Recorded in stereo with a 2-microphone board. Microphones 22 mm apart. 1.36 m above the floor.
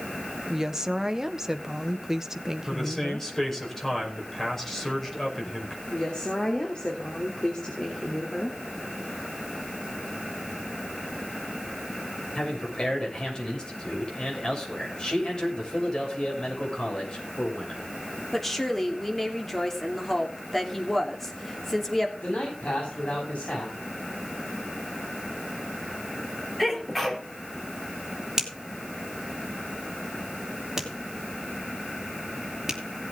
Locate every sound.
0.5 s a woman speaking: 25° right (ahead or behind), 1.0 m
2.7 s a man speaking: 10° left (ahead or behind), 5 m
5.9 s a woman speaking: 30° left (ahead or behind), 3 m
12.3 s a man speaking: 30° left (ahead or behind), 6.5 m
18.3 s a woman speaking: 5° left (ahead or behind), 2.5 m
22.2 s a man speaking: 70° left (ahead or behind), 7.5 m
26.6 s a sneeze: 5° left (ahead or behind), 4 m
28.4 s a finger snap: 20° right (ahead or behind), 3 m